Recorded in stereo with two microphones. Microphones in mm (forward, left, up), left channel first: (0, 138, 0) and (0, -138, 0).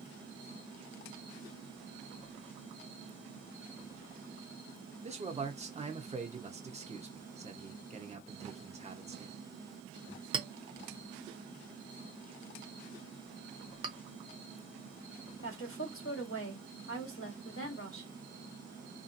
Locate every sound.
5.0 s a man speaking: 25° right (ahead or behind), 0.7 m
10.3 s a clink: 20° right (ahead or behind), 0.5 m
15.4 s a woman speaking: 50° left (ahead or behind), 1.1 m